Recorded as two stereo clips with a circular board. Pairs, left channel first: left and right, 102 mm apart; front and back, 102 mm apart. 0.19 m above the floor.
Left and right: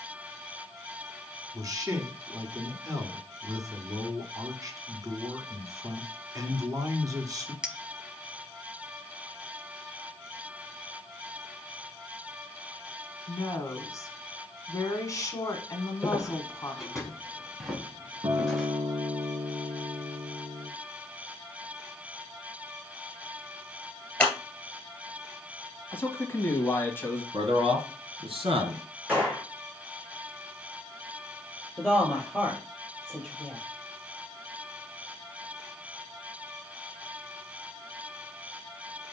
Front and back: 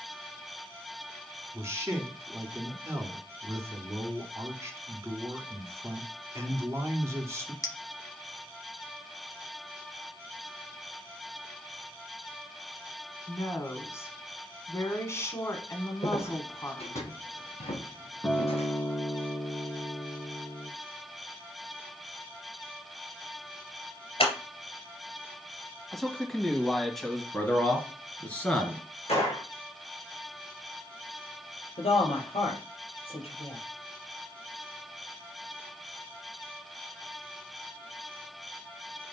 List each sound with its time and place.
1.5 s a man speaking: 130° right, 1.9 m
7.6 s a clink: 15° right, 0.9 m
13.3 s a woman speaking: 50° left, 1.6 m
16.0 s footsteps: 5° right, 4.5 m; by 18.7 s straight ahead, 3 m
18.2 s a guitar: 70° right, 0.8 m
24.2 s scissors: 10° left, 2.5 m
25.9 s a man speaking: 85° left, 1.4 m
27.3 s a man speaking: 75° right, 2 m
29.1 s a gunshot: 15° right, 4.5 m
31.8 s a woman speaking: 10° right, 4.5 m